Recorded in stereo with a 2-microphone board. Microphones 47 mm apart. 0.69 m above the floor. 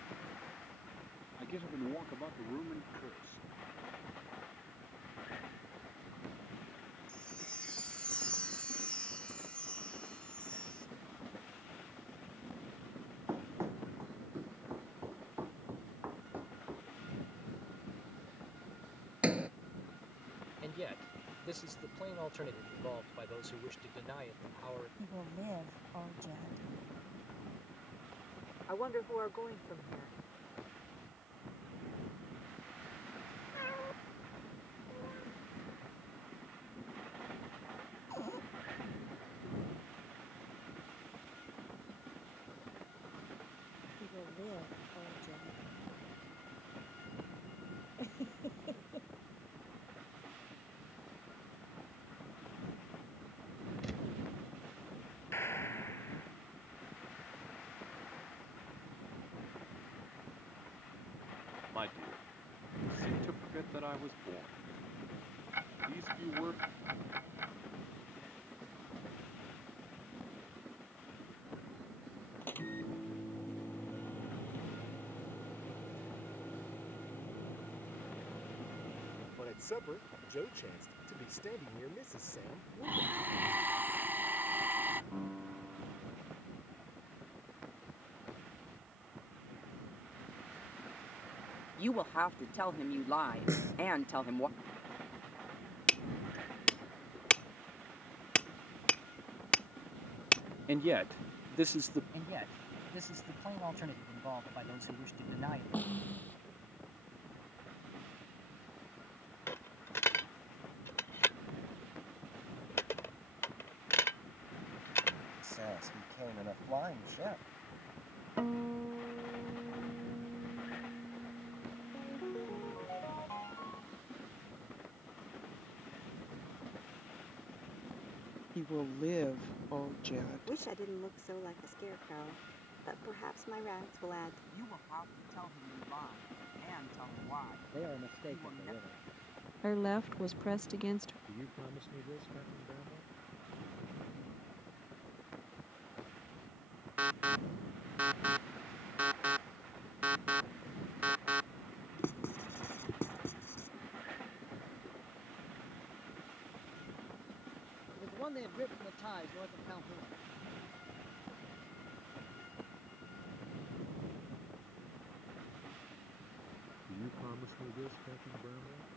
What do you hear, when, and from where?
1.4 s a man speaking: 25° left (ahead or behind); by 3.5 s 50° left (ahead or behind)
7.1 s a chime: 20° left (ahead or behind)
13.3 s running footsteps: 70° right (ahead or behind); by 16.9 s 30° right (ahead or behind)
19.2 s a sliding door: 25° right (ahead or behind)
20.6 s a man speaking: 5° left (ahead or behind)
25.0 s a woman speaking: 65° right (ahead or behind)
28.7 s a woman speaking: 55° left (ahead or behind)
33.5 s a cat meowing: 70° left (ahead or behind)
38.1 s a cupboard door: 80° left
44.0 s a woman speaking: 85° left
48.0 s a giggle: 70° left (ahead or behind)
53.8 s a thud: 5° left (ahead or behind)
55.3 s a gunshot: 60° left (ahead or behind)
61.7 s a man speaking: 50° right (ahead or behind)
65.5 s ticking: 55° right (ahead or behind)
72.4 s a microwave: 45° left (ahead or behind)
79.4 s a man speaking: 55° left (ahead or behind)
82.8 s a blender: 40° right (ahead or behind)
85.1 s a piano: 10° right (ahead or behind)
91.8 s a woman speaking: 40° left (ahead or behind)
93.5 s a snare drum: 75° right (ahead or behind)
95.9 s hammering: 20° left (ahead or behind)
100.7 s a man speaking: 55° right (ahead or behind)
102.1 s a man speaking: 65° right (ahead or behind)
105.7 s a snare drum: 35° left (ahead or behind)
109.5 s a dropped coin: 60° left (ahead or behind)
115.4 s a man speaking: 80° right
118.4 s a guitar: 45° right (ahead or behind)
121.9 s a ringtone: 75° left (ahead or behind)
128.6 s a woman speaking: 25° left (ahead or behind)
130.5 s a woman speaking: 60° left (ahead or behind)
134.5 s a woman speaking: 60° left (ahead or behind)
137.7 s a man speaking: 30° right (ahead or behind)
139.6 s a woman speaking: 15° left (ahead or behind)
141.3 s a man speaking: 20° right (ahead or behind)
147.0 s an alarm: 35° right (ahead or behind)
152.0 s writing: 55° left (ahead or behind)
158.0 s a man speaking: 15° left (ahead or behind)
166.9 s a man speaking: 75° right (ahead or behind)